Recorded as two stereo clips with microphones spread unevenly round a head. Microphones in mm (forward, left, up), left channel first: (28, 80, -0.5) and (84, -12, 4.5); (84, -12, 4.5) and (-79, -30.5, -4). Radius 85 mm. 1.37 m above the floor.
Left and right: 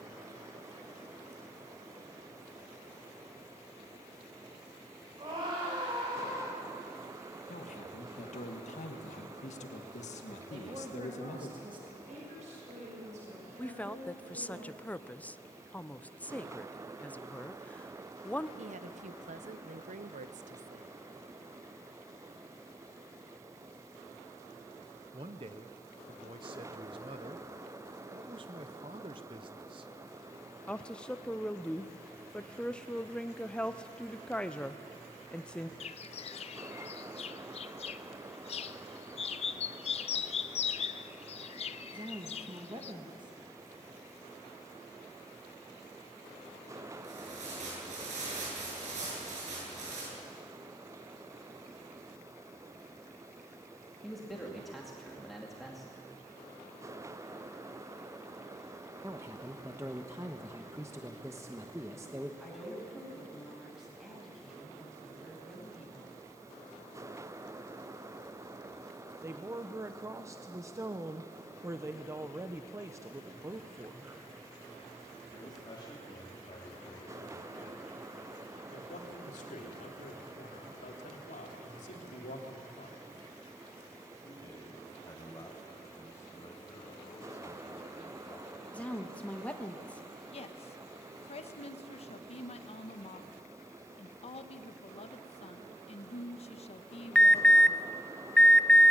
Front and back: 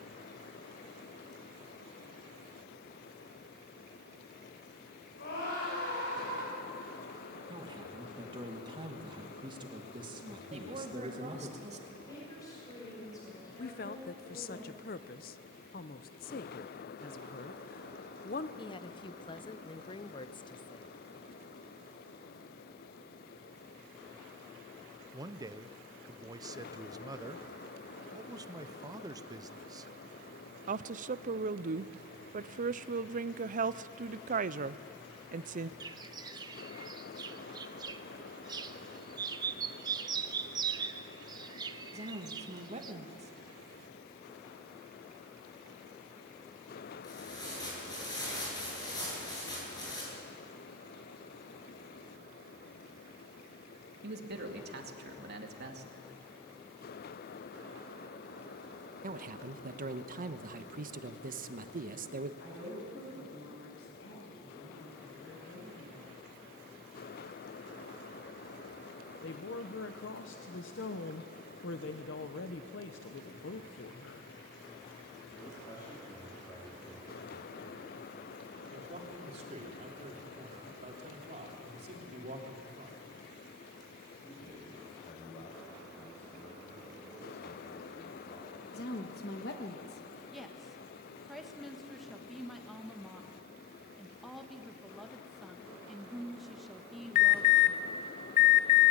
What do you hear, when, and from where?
5.2 s a scream: 15° right, 6.5 m; by 6.6 s straight ahead, 4.5 m
7.5 s a man speaking: 120° left, 1.9 m
10.5 s a woman speaking: 125° right, 2 m
11.9 s a woman speaking: 60° right, 6 m
13.6 s a woman speaking: 45° left, 0.7 m
18.6 s a woman speaking: 55° right, 0.8 m
25.1 s a man speaking: 110° right, 0.6 m
30.7 s a woman speaking: 160° right, 0.5 m
35.8 s a bird: 120° left, 0.6 m
41.9 s a woman speaking: 125° right, 1.9 m
47.0 s tearing paper: 60° right, 9 m
54.0 s a man speaking: 150° right, 2.5 m
59.0 s a man speaking: 135° right, 1.1 m
62.4 s a woman speaking: 25° left, 8.5 m
69.2 s a woman speaking: 5° left, 0.9 m
75.3 s a man speaking: 75° left, 3.5 m
78.7 s a man speaking: 130° left, 3 m
84.2 s a man speaking: 60° left, 6 m
88.7 s a woman speaking: 45° left, 1.5 m
90.3 s a woman speaking: 95° left, 1.5 m
97.2 s an alarm: 40° left, 0.9 m